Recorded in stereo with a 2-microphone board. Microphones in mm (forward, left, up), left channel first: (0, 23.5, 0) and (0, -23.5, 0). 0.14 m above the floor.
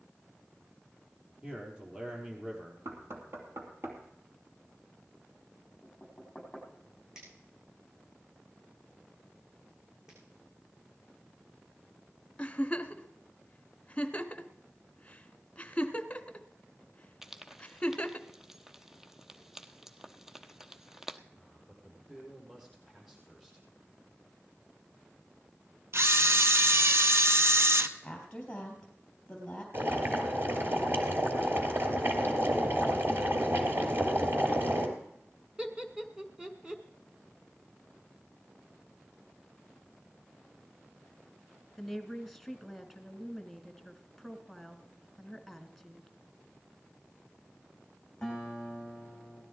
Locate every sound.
1.4 s a man speaking: 20° right (ahead or behind), 5 m; by 2.8 s 15° right (ahead or behind), 4.5 m
2.9 s knocking: 65° right (ahead or behind), 2.5 m
5.8 s knocking: 15° left (ahead or behind), 6 m
7.2 s a finger snap: 10° right (ahead or behind), 8 m
12.4 s a giggle: 25° left (ahead or behind), 0.9 m
17.2 s frying: 10° right (ahead or behind), 0.8 m
21.3 s a man speaking: centre (ahead or behind), 4 m
25.9 s a camera shutter: 70° right (ahead or behind), 0.8 m
28.0 s a woman speaking: 15° left (ahead or behind), 3 m
29.7 s boiling: 55° right (ahead or behind), 3 m
35.6 s laughter: 15° right (ahead or behind), 1.3 m
41.8 s a woman speaking: centre (ahead or behind), 1.3 m
48.2 s a guitar: 10° left (ahead or behind), 6 m